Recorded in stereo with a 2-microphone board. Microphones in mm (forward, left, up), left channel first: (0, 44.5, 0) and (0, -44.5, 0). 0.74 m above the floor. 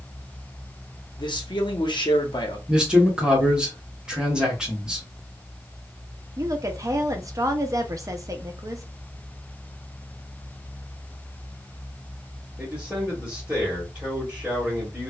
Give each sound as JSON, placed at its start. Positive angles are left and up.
{"t": 1.2, "sound": "a man speaking", "side_deg": 55, "distance_m": 1.0}
{"t": 2.7, "sound": "a man speaking", "side_deg": -10, "distance_m": 1.4}
{"t": 6.4, "sound": "a woman speaking", "side_deg": -35, "distance_m": 0.7}
{"t": 12.6, "sound": "a man speaking", "side_deg": -15, "distance_m": 2.0}